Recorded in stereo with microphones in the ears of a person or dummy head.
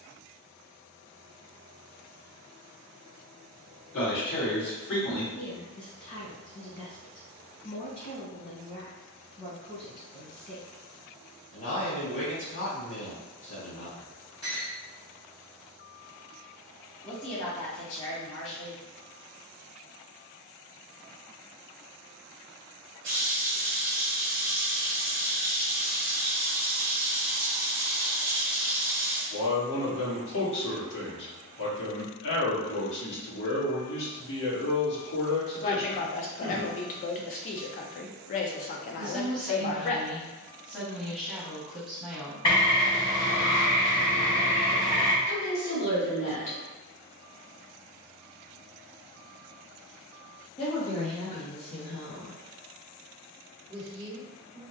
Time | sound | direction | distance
3.9 | a man speaking | 60° left (ahead or behind) | 1.9 m
5.3 | a woman speaking | 50° left (ahead or behind) | 1.1 m
11.5 | a man speaking | 65° left (ahead or behind) | 1.2 m
14.4 | a clink | 20° left (ahead or behind) | 0.8 m
17.0 | a woman speaking | 30° left (ahead or behind) | 1.6 m
23.0 | a running tap | 25° right (ahead or behind) | 1.0 m
29.3 | a man speaking | 65° left (ahead or behind) | 1.7 m
35.6 | a woman speaking | 35° left (ahead or behind) | 0.5 m
39.0 | a woman speaking | centre (ahead or behind) | 0.8 m
42.5 | a bird | 25° left (ahead or behind) | 1.2 m
45.3 | a woman speaking | 70° left (ahead or behind) | 1.9 m
50.6 | a woman speaking | 25° left (ahead or behind) | 0.8 m
53.7 | a woman speaking | 30° right (ahead or behind) | 1.3 m